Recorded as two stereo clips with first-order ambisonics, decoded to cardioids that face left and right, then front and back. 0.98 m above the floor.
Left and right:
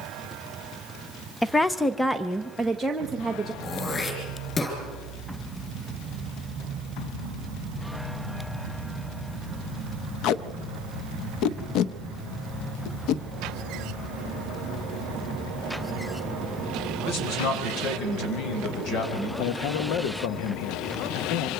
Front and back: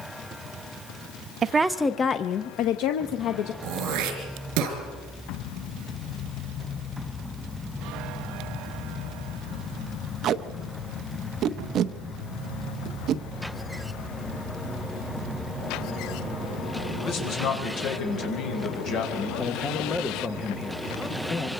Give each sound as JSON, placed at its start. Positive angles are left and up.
{"t": 1.4, "sound": "a woman speaking", "azimuth_deg": 165, "distance_m": 0.5}
{"t": 3.6, "sound": "throat clearing", "azimuth_deg": 160, "distance_m": 4.0}
{"t": 10.2, "sound": "tape being pulled", "azimuth_deg": 125, "distance_m": 0.7}
{"t": 17.0, "sound": "a man speaking", "azimuth_deg": 45, "distance_m": 4.5}
{"t": 19.4, "sound": "a man speaking", "azimuth_deg": 75, "distance_m": 1.1}